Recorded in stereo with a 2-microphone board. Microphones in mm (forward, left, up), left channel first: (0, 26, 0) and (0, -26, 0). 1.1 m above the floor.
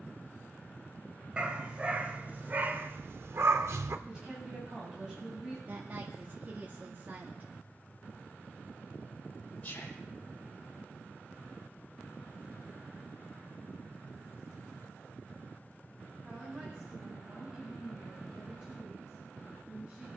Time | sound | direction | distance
1.4 | a dog barking | 20° right (ahead or behind) | 2.5 m
4.1 | a woman speaking | 15° right (ahead or behind) | 8 m
5.7 | a woman speaking | 35° right (ahead or behind) | 1.9 m
9.6 | whispering | 25° left (ahead or behind) | 5 m
16.2 | a woman speaking | 15° right (ahead or behind) | 8 m